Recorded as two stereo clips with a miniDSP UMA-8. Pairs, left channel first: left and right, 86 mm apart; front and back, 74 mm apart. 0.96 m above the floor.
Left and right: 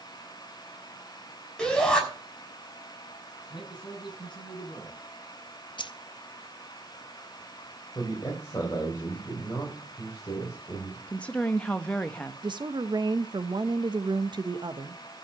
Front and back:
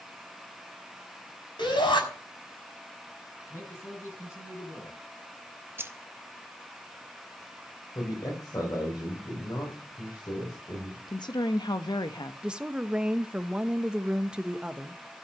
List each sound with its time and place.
1.6 s a shout: 10° left, 5.5 m
3.5 s a man speaking: 55° left, 8.5 m
5.8 s keys jangling: 120° left, 0.6 m
8.0 s a man speaking: 40° left, 4.5 m
11.1 s a woman speaking: 15° left, 1.0 m
12.4 s a woman speaking: 105° right, 1.0 m